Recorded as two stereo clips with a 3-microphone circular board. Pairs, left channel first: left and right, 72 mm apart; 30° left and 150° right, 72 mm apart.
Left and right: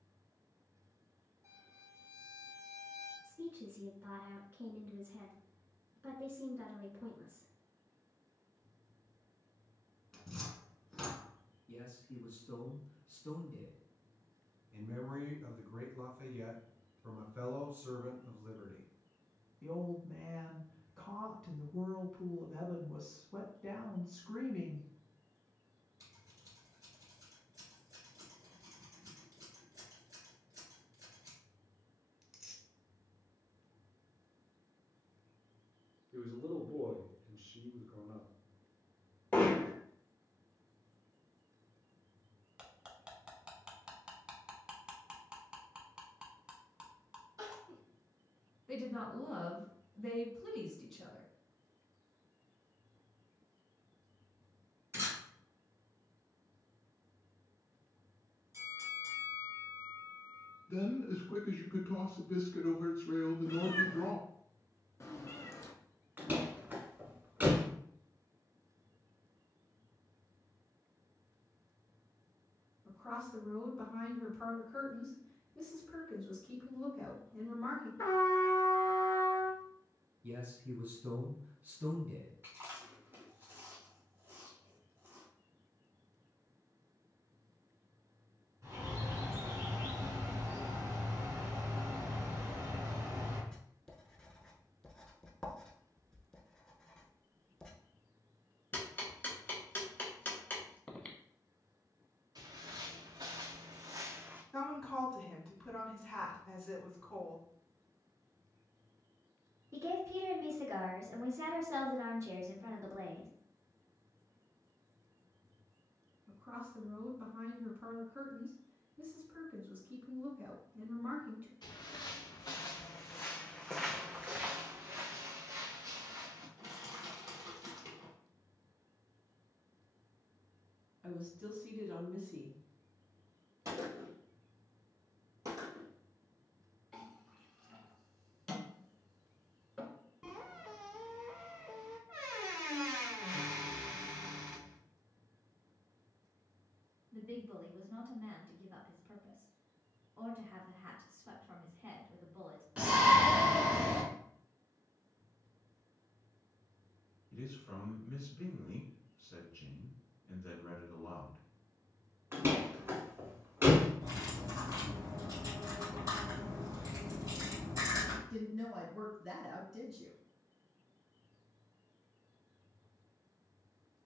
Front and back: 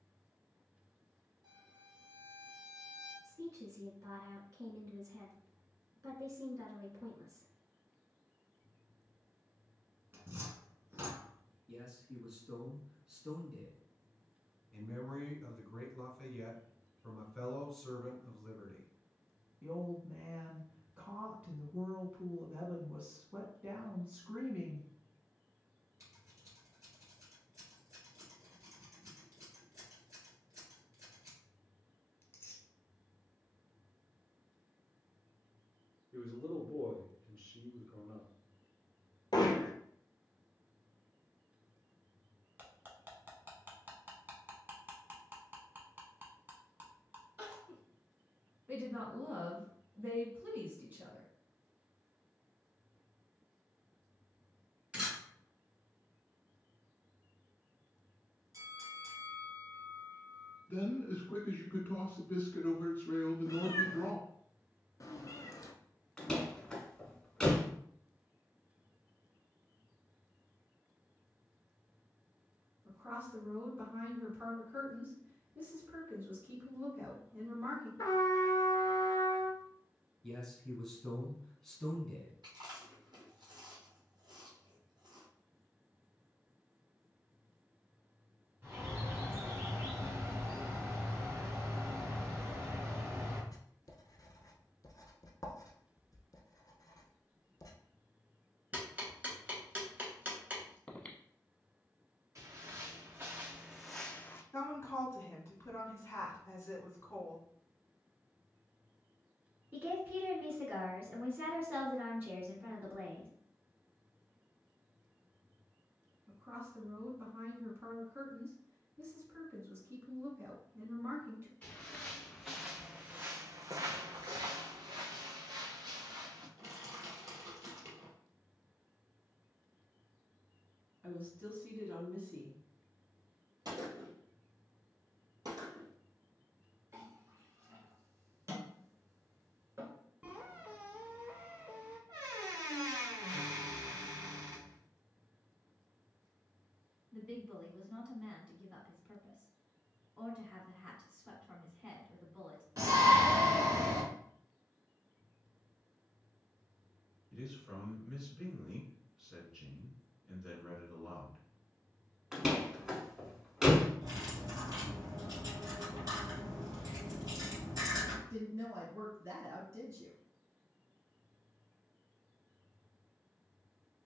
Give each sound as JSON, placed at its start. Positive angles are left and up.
{"t": 1.4, "sound": "a violin", "azimuth_deg": -145, "distance_m": 2.0}
{"t": 3.2, "sound": "a woman speaking", "azimuth_deg": -140, "distance_m": 1.8}
{"t": 10.1, "sound": "a cupboard door", "azimuth_deg": 175, "distance_m": 1.1}
{"t": 11.7, "sound": "a man speaking", "azimuth_deg": 135, "distance_m": 1.4}
{"t": 14.7, "sound": "a man speaking", "azimuth_deg": -55, "distance_m": 1.2}
{"t": 19.6, "sound": "a woman speaking", "azimuth_deg": 170, "distance_m": 1.3}
{"t": 26.0, "sound": "scissors", "azimuth_deg": -115, "distance_m": 2.0}
{"t": 32.2, "sound": "tearing paper", "azimuth_deg": -5, "distance_m": 0.9}
{"t": 36.1, "sound": "a man speaking", "azimuth_deg": -105, "distance_m": 1.8}
{"t": 39.3, "sound": "hammering", "azimuth_deg": 30, "distance_m": 0.8}
{"t": 42.6, "sound": "cutlery clinking", "azimuth_deg": -150, "distance_m": 0.9}
{"t": 47.4, "sound": "crying", "azimuth_deg": -100, "distance_m": 2.5}
{"t": 48.7, "sound": "a woman speaking", "azimuth_deg": 175, "distance_m": 1.4}
{"t": 54.9, "sound": "a camera shutter", "azimuth_deg": -90, "distance_m": 2.0}
{"t": 58.5, "sound": "a bell", "azimuth_deg": -125, "distance_m": 1.6}
{"t": 60.7, "sound": "a man speaking", "azimuth_deg": 75, "distance_m": 1.5}
{"t": 63.5, "sound": "a cat meowing", "azimuth_deg": 50, "distance_m": 0.5}
{"t": 66.2, "sound": "a door slam", "azimuth_deg": -45, "distance_m": 1.1}
{"t": 72.8, "sound": "a woman speaking", "azimuth_deg": 165, "distance_m": 1.7}
{"t": 78.0, "sound": "a trumpet", "azimuth_deg": 55, "distance_m": 0.5}
{"t": 80.2, "sound": "a man speaking", "azimuth_deg": -50, "distance_m": 1.4}
{"t": 82.4, "sound": "chewing", "azimuth_deg": -150, "distance_m": 1.7}
{"t": 88.6, "sound": "a bird", "azimuth_deg": -105, "distance_m": 1.9}
{"t": 93.5, "sound": "writing", "azimuth_deg": 15, "distance_m": 0.7}
{"t": 98.7, "sound": "ticking", "azimuth_deg": 145, "distance_m": 1.1}
{"t": 100.9, "sound": "breathing", "azimuth_deg": 55, "distance_m": 0.7}
{"t": 102.3, "sound": "footsteps", "azimuth_deg": -105, "distance_m": 1.2}
{"t": 104.5, "sound": "a woman speaking", "azimuth_deg": 25, "distance_m": 1.8}
{"t": 109.7, "sound": "a woman speaking", "azimuth_deg": -100, "distance_m": 1.6}
{"t": 116.3, "sound": "a woman speaking", "azimuth_deg": -135, "distance_m": 1.4}
{"t": 121.6, "sound": "footsteps", "azimuth_deg": 100, "distance_m": 1.2}
{"t": 126.6, "sound": "crushing", "azimuth_deg": -115, "distance_m": 2.0}
{"t": 131.0, "sound": "a woman speaking", "azimuth_deg": -130, "distance_m": 1.3}
{"t": 133.7, "sound": "a gunshot", "azimuth_deg": -130, "distance_m": 1.7}
{"t": 136.9, "sound": "a clink", "azimuth_deg": 175, "distance_m": 1.6}
{"t": 140.2, "sound": "a squeak", "azimuth_deg": -155, "distance_m": 0.8}
{"t": 142.1, "sound": "a squeak", "azimuth_deg": -155, "distance_m": 1.5}
{"t": 147.1, "sound": "a woman speaking", "azimuth_deg": -90, "distance_m": 1.5}
{"t": 152.8, "sound": "a shout", "azimuth_deg": -160, "distance_m": 1.6}
{"t": 157.3, "sound": "a man speaking", "azimuth_deg": 130, "distance_m": 2.0}
{"t": 162.3, "sound": "a door slam", "azimuth_deg": -70, "distance_m": 1.0}
{"t": 164.0, "sound": "cutlery clinking", "azimuth_deg": -125, "distance_m": 2.0}
{"t": 168.3, "sound": "a woman speaking", "azimuth_deg": -170, "distance_m": 2.0}